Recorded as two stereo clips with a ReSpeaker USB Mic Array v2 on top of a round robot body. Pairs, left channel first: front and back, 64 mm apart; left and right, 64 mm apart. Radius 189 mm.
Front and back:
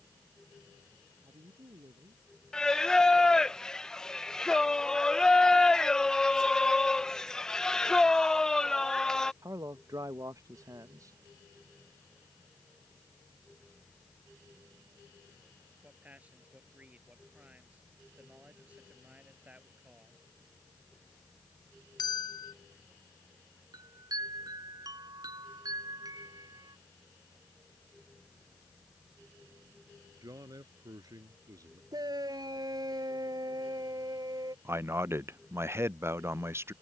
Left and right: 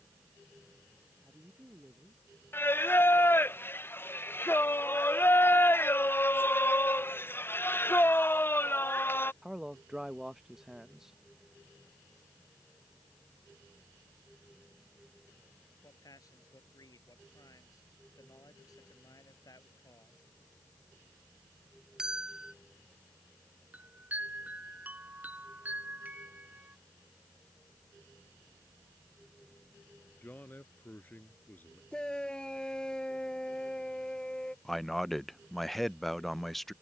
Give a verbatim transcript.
Harloff dry-washed his hands. What passions, what greed, what crime, the knowledge of such a mind as that would cause. John F. Pershing was a... I nodded, my head bowed on my str-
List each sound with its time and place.
1.2 s a woman speaking: 160° right
2.5 s singing: 75° left
9.4 s a man speaking: 170° right
15.8 s a man speaking: 110° left
22.0 s a bell: 10° right
23.7 s a chime: 155° right
30.2 s a man speaking: 150° left
31.9 s a shout: 165° left
34.6 s a man speaking: 175° left